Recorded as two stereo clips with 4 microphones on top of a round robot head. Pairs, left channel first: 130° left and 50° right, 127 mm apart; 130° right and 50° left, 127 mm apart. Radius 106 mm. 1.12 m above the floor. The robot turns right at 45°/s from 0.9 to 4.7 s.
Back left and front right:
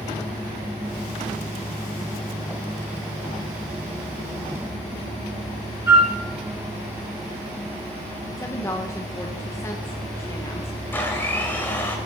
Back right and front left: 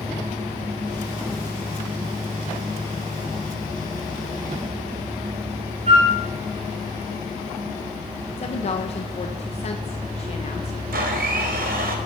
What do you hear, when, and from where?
5.9 s a flute: 25° left, 8.5 m
8.4 s a woman speaking: 165° right, 1.4 m
10.9 s a blender: 55° left, 2.5 m